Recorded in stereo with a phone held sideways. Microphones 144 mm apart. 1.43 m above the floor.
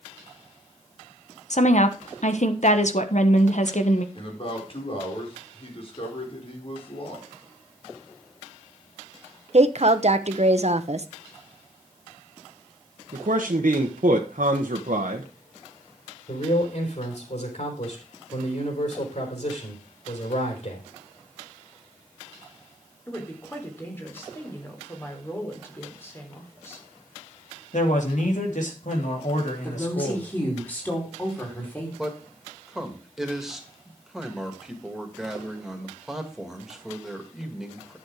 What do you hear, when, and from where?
1.5 s a woman speaking: 60° left (ahead or behind), 1.4 m
4.2 s a man speaking: 45° left (ahead or behind), 5 m
9.5 s a woman speaking: 55° right (ahead or behind), 1.0 m
13.1 s a man speaking: 85° right, 1.1 m
16.3 s a man speaking: 60° left (ahead or behind), 4.5 m
23.1 s a woman speaking: 15° left (ahead or behind), 3.5 m
27.7 s a man speaking: 65° left (ahead or behind), 3.5 m
29.6 s a woman speaking: 10° left (ahead or behind), 5 m
32.0 s a man speaking: centre (ahead or behind), 2.5 m